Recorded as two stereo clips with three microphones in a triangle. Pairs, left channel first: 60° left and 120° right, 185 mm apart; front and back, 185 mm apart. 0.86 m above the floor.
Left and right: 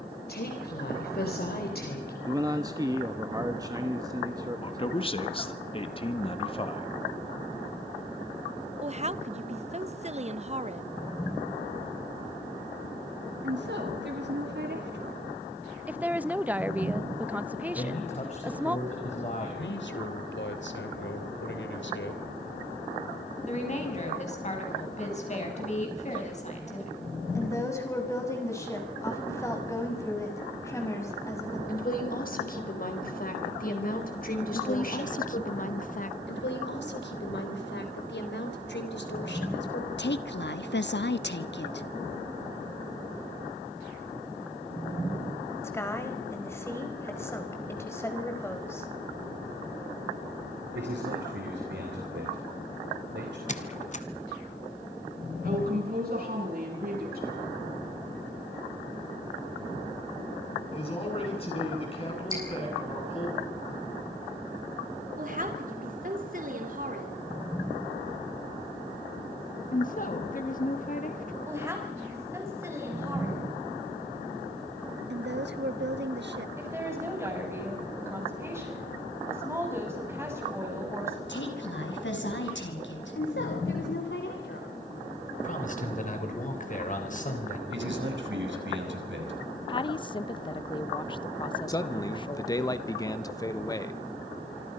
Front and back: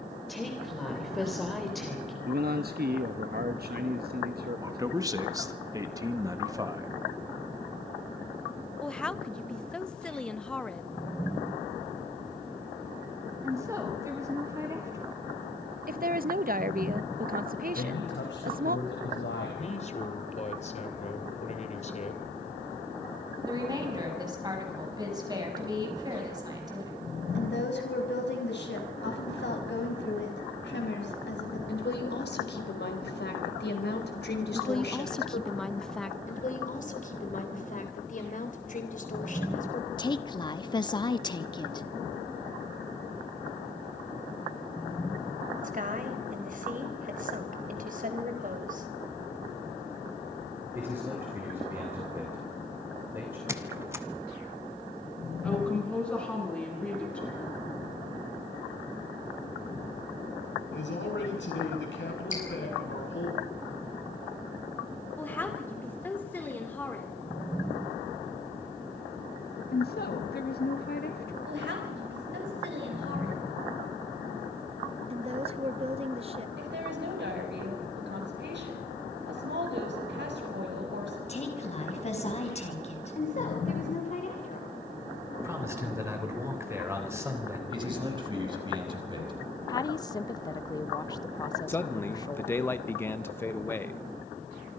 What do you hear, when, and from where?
0.3 s a woman speaking: 90° left, 3.5 m
2.2 s a man speaking: 175° left, 1.0 m
4.6 s a man speaking: 110° left, 1.6 m
8.8 s a woman speaking: 85° right, 0.6 m
13.4 s a woman speaking: 105° right, 2.5 m
15.9 s a woman speaking: 160° left, 0.5 m
17.8 s a man speaking: 10° left, 4 m
19.6 s a man speaking: 55° left, 2.5 m
23.5 s a woman speaking: 110° left, 6 m
27.4 s a woman speaking: 15° right, 6 m
31.7 s a woman speaking: 20° left, 4.5 m
34.5 s a woman speaking: 85° left, 0.8 m
36.3 s a woman speaking: 45° left, 4 m
40.0 s a woman speaking: 65° left, 1.2 m
45.6 s a woman speaking: 135° left, 3.5 m
50.7 s a man speaking: 100° right, 3 m
53.5 s a squeak: 105° left, 1.6 m
55.4 s a woman speaking: 85° right, 10 m
60.7 s a man speaking: straight ahead, 7.5 m
62.3 s dripping: 50° right, 7.5 m
65.2 s a woman speaking: 80° right, 3 m
69.7 s a woman speaking: 20° left, 1.1 m
71.5 s a woman speaking: 165° left, 6 m
75.1 s a woman speaking: 125° right, 1.3 m
76.6 s a woman speaking: 165° left, 7 m
81.3 s a woman speaking: 55° left, 5 m
83.2 s a woman speaking: 50° left, 3 m
85.4 s a man speaking: 105° left, 4 m
87.7 s a man speaking: 115° right, 5.5 m
89.7 s a woman speaking: 40° left, 0.6 m
91.7 s a man speaking: 50° left, 0.8 m